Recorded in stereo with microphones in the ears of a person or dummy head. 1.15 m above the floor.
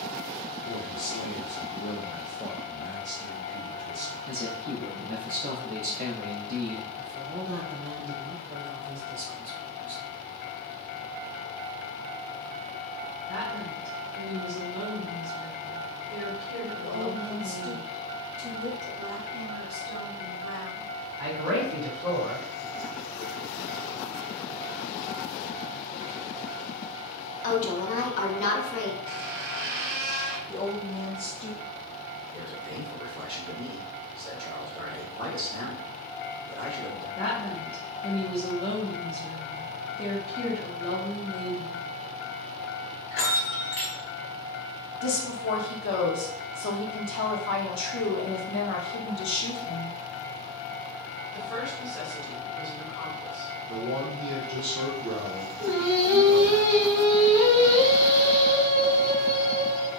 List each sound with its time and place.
0.7 s a man speaking: 80° left, 1.0 m; by 4.2 s 40° right (ahead or behind), 1.2 m
4.3 s a man speaking: 45° right (ahead or behind), 0.7 m
7.0 s a man speaking: 35° right (ahead or behind), 1.3 m
13.3 s a woman speaking: 50° right (ahead or behind), 1.2 m
16.8 s a woman speaking: 15° right (ahead or behind), 1.7 m
21.2 s a man speaking: 25° right (ahead or behind), 1.5 m
27.4 s a woman speaking: 35° left (ahead or behind), 0.6 m
29.1 s a squeak: 60° right (ahead or behind), 0.6 m
30.5 s a woman speaking: 25° left (ahead or behind), 0.6 m
32.3 s a man speaking: 80° right, 1.3 m
37.2 s a woman speaking: 30° left (ahead or behind), 0.7 m
43.1 s a bell: 60° left (ahead or behind), 1.2 m
45.0 s a woman speaking: 75° left (ahead or behind), 0.7 m
51.3 s a woman speaking: 5° right (ahead or behind), 1.2 m
53.7 s a man speaking: 75° right (ahead or behind), 0.7 m
55.6 s singing: 35° right (ahead or behind), 1.4 m